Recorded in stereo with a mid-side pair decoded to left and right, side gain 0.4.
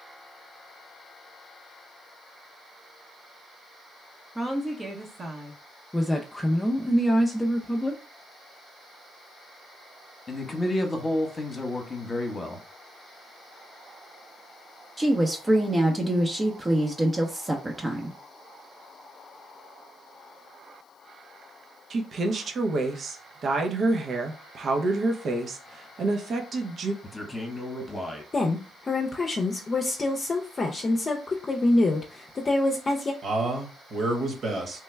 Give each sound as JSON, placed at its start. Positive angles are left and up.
{"t": 4.3, "sound": "a woman speaking", "azimuth_deg": -10, "distance_m": 0.8}
{"t": 5.9, "sound": "a woman speaking", "azimuth_deg": 10, "distance_m": 0.5}
{"t": 10.3, "sound": "a man speaking", "azimuth_deg": 30, "distance_m": 1.0}
{"t": 15.0, "sound": "a woman speaking", "azimuth_deg": -25, "distance_m": 0.7}
{"t": 21.9, "sound": "a woman speaking", "azimuth_deg": -55, "distance_m": 0.7}
{"t": 27.0, "sound": "a man speaking", "azimuth_deg": 15, "distance_m": 1.3}
{"t": 28.3, "sound": "a woman speaking", "azimuth_deg": 35, "distance_m": 0.7}
{"t": 33.2, "sound": "a man speaking", "azimuth_deg": -60, "distance_m": 1.4}